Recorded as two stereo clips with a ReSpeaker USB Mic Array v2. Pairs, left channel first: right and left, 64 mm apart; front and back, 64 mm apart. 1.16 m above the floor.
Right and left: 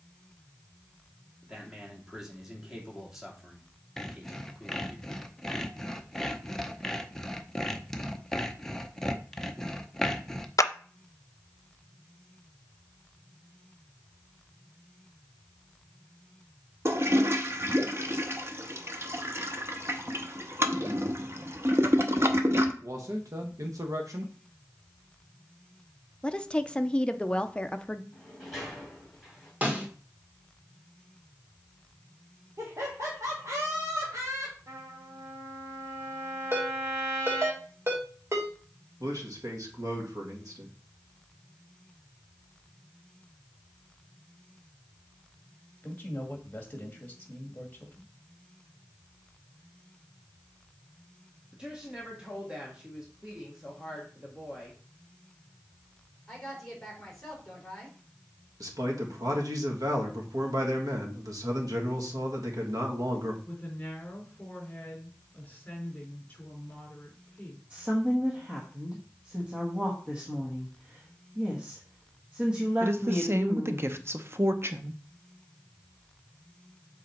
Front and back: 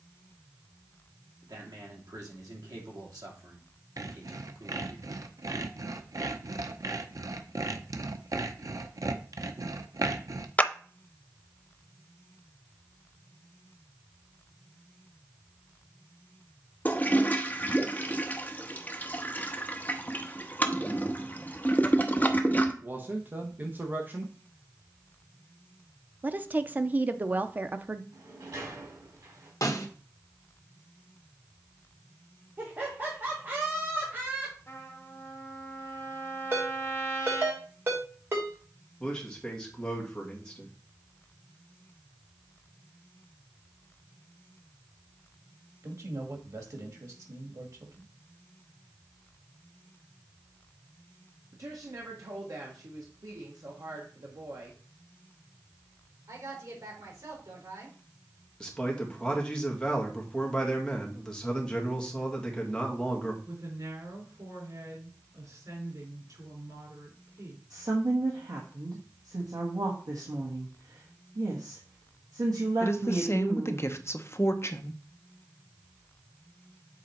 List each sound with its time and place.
1.4 s a man speaking: 175° left, 2.5 m
4.0 s sawing: 170° right, 0.7 m
10.6 s a clap: 65° right, 0.6 m
16.9 s a toilet flushing: 55° left, 0.8 m
22.8 s a man speaking: 120° left, 0.9 m
26.2 s a woman speaking: 150° right, 0.5 m
28.1 s a sliding door: 175° right, 3.5 m
29.6 s a snare drum: 25° left, 1.5 m
32.6 s laughter: 125° left, 2 m
34.7 s a trumpet: 55° left, 2 m
36.5 s a ringtone: 135° left, 3 m
39.0 s a man speaking: 75° left, 2 m
45.8 s a man speaking: 155° right, 1.8 m
51.5 s a woman speaking: 165° left, 1.4 m
56.3 s a woman speaking: 175° right, 4 m
58.6 s a man speaking: 75° left, 1.8 m
63.4 s a woman speaking: 155° right, 4 m
67.7 s a woman speaking: 160° left, 1.4 m
72.8 s a woman speaking: 45° left, 0.8 m